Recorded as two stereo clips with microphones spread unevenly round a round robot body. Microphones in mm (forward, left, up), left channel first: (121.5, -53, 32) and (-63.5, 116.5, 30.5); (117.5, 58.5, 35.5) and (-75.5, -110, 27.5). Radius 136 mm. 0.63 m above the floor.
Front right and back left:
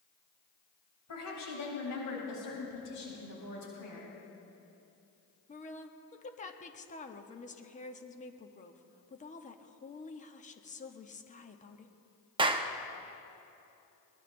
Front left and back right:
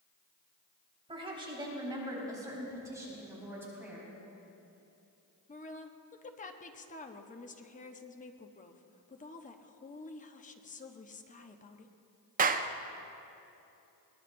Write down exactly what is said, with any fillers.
Perhaps she then remembered a certain petition in the Lord's Prayer. Marilla, look at that big star over Mister Harrison's maple grove, with all that holy hush of silvery sky about it.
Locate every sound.
1.1 s a woman speaking: 70° right, 4 m; by 4.1 s 55° right, 5 m
5.5 s a woman speaking: straight ahead, 1.2 m
12.4 s a clap: 165° right, 0.7 m